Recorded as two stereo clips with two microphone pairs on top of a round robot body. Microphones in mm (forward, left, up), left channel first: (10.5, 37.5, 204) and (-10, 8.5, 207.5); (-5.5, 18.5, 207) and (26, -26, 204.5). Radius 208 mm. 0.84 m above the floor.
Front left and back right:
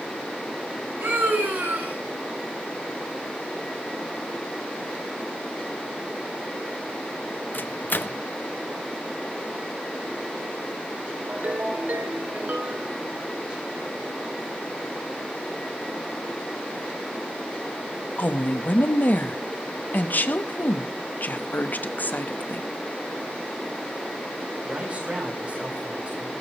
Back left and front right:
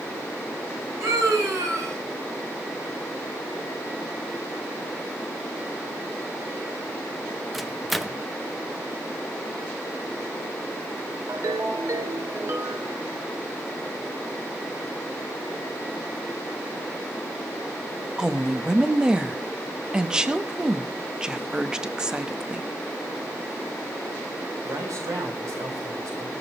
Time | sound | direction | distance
1.0 | a scream | 85° right | 9.5 m
7.5 | a microwave | 35° left | 0.9 m
11.3 | a ringtone | 85° right | 2.5 m
18.2 | a woman speaking | 20° left | 1.1 m
24.6 | a man speaking | 65° right | 8 m